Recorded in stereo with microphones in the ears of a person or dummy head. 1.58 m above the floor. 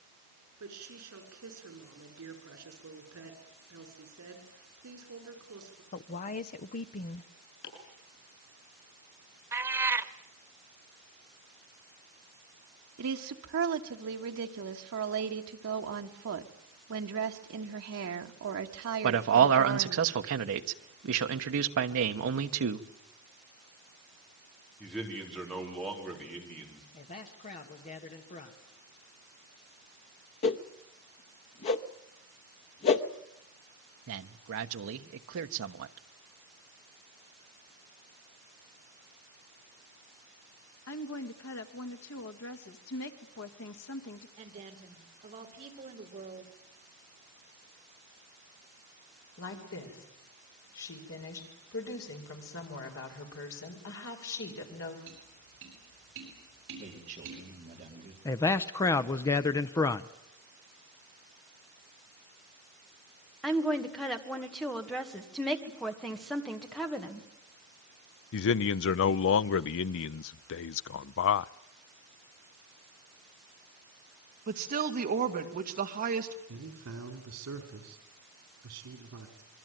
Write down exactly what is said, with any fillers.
But she shall kiss her mom and dear precious little pet, Elsie said. Please hold her close. But why is it weeping? It is superlatively ridiculous for a lady to go on foot when dressed in her hair or attired. But of all our unsuccessful candidates, we shall introduce by name only two. These Indians are no longer the Indians. A vast crowd was gathered in front. Then, gradually, it cleared somewhat. I'm going to cut up one or two old dresses to make the poor things something to... And Danton, of all people in the world... Like this. She finished, producing from somewhere about her person a half sheet of notes. A vast crowd was gathered in front. I'm going to cut up one or two old dresses to make the poor things something to cover them. These Indians are no longer the Indians of days gone by. But still the orbit which the highest... And he found the surface, a sheet of ice.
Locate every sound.
0.6 s a woman speaking: 75° right (ahead or behind), 6 m
5.9 s a woman speaking: 45° left (ahead or behind), 0.9 m
7.6 s chopping: 70° left (ahead or behind), 8 m
9.5 s a cat meowing: 15° right (ahead or behind), 1.1 m
13.0 s a woman speaking: 65° right (ahead or behind), 1.8 m
19.0 s a man speaking: 65° right (ahead or behind), 1.2 m
24.8 s a man speaking: 5° left (ahead or behind), 4 m
26.9 s a man speaking: 45° left (ahead or behind), 1.8 m
30.4 s a whoosh: 30° left (ahead or behind), 0.9 m
34.1 s a man speaking: 65° right (ahead or behind), 1.1 m
40.9 s a woman speaking: 80° left, 2 m
44.4 s a woman speaking: 25° right (ahead or behind), 4.5 m
49.4 s a woman speaking: 70° left (ahead or behind), 5 m
55.1 s tapping: 55° right (ahead or behind), 7.5 m
56.8 s a man speaking: 30° right (ahead or behind), 4 m
58.2 s a man speaking: 20° left (ahead or behind), 0.5 m
63.4 s a woman speaking: 10° left (ahead or behind), 2 m
68.3 s a man speaking: 70° left (ahead or behind), 0.5 m
74.5 s a woman speaking: 40° right (ahead or behind), 2.5 m
76.5 s a man speaking: 80° right, 3.5 m